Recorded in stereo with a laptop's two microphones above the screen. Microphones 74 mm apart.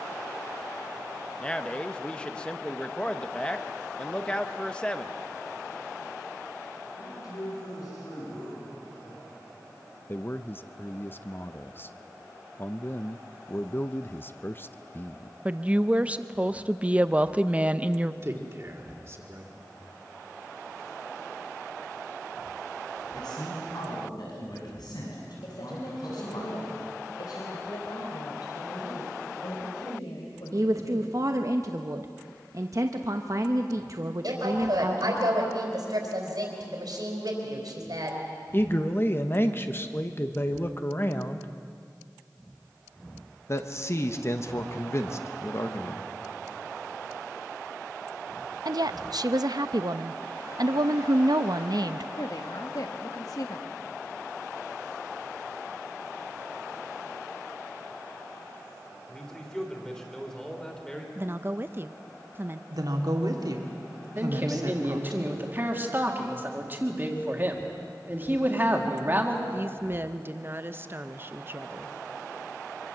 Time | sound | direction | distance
1.4 | a man speaking | 15° left (ahead or behind) | 0.8 m
7.0 | a man speaking | 60° left (ahead or behind) | 9 m
10.1 | a man speaking | 30° left (ahead or behind) | 0.6 m
15.4 | a woman speaking | 20° right (ahead or behind) | 0.6 m
18.2 | a man speaking | 40° right (ahead or behind) | 2 m
23.1 | a man speaking | 75° left (ahead or behind) | 6.5 m
25.4 | a woman speaking | 75° left (ahead or behind) | 4 m
30.5 | a woman speaking | 55° right (ahead or behind) | 0.9 m
34.2 | a woman speaking | 75° right (ahead or behind) | 4 m
38.5 | a man speaking | 30° left (ahead or behind) | 1.1 m
43.5 | a man speaking | 40° left (ahead or behind) | 1.1 m
48.6 | a woman speaking | 70° right (ahead or behind) | 0.6 m
52.2 | a woman speaking | 60° left (ahead or behind) | 1.5 m
59.1 | a man speaking | 10° left (ahead or behind) | 3 m
61.1 | a woman speaking | 35° right (ahead or behind) | 0.6 m
62.7 | a woman speaking | 70° right (ahead or behind) | 2 m
64.2 | a man speaking | 30° right (ahead or behind) | 2 m
69.5 | a woman speaking | 35° right (ahead or behind) | 1.0 m